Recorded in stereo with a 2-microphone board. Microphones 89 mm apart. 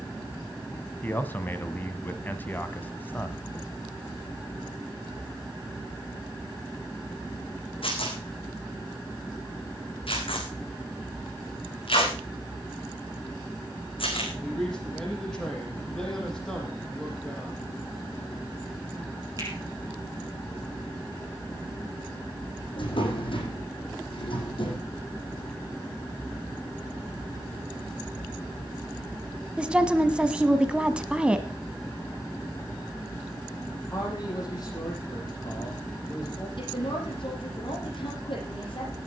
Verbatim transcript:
He also made a league with Antiochus' son. He reached the end of the train, lay on his stomach, and looked down. This gentleman says he will be glad to buy it. Hardly was restored to its call. If the North soldier would only come quickly and set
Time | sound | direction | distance
1.0 | a man speaking | 20° left (ahead or behind) | 1.3 m
7.8 | tearing paper | 85° left | 4 m
14.4 | a man speaking | 5° left (ahead or behind) | 6.5 m
19.4 | a finger snap | 40° right (ahead or behind) | 6 m
22.8 | a drawer | 70° left (ahead or behind) | 5 m
29.6 | a woman speaking | 10° right (ahead or behind) | 1.1 m
33.9 | a man speaking | 50° left (ahead or behind) | 7.5 m
36.6 | a woman speaking | 65° left (ahead or behind) | 6 m